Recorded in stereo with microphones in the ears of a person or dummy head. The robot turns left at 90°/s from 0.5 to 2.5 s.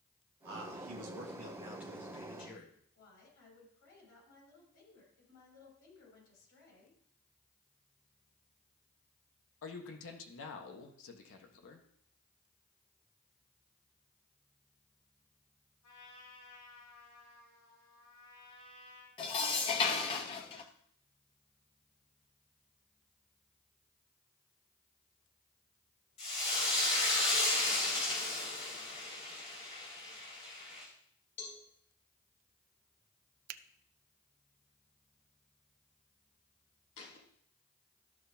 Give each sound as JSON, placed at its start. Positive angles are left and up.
{"t": 0.5, "sound": "a man speaking", "azimuth_deg": -55, "distance_m": 2.0}
{"t": 3.0, "sound": "a woman speaking", "side_deg": 60, "distance_m": 6.5}
{"t": 9.6, "sound": "a man speaking", "side_deg": 65, "distance_m": 1.3}
{"t": 15.8, "sound": "a trumpet", "side_deg": 70, "distance_m": 5.0}
{"t": 19.2, "sound": "dishes clattering", "side_deg": 30, "distance_m": 1.0}
{"t": 26.2, "sound": "frying", "side_deg": 30, "distance_m": 3.5}
{"t": 31.4, "sound": "a cowbell", "side_deg": 50, "distance_m": 2.5}
{"t": 33.5, "sound": "a finger snap", "side_deg": -80, "distance_m": 0.5}
{"t": 37.0, "sound": "a thud", "side_deg": 65, "distance_m": 2.5}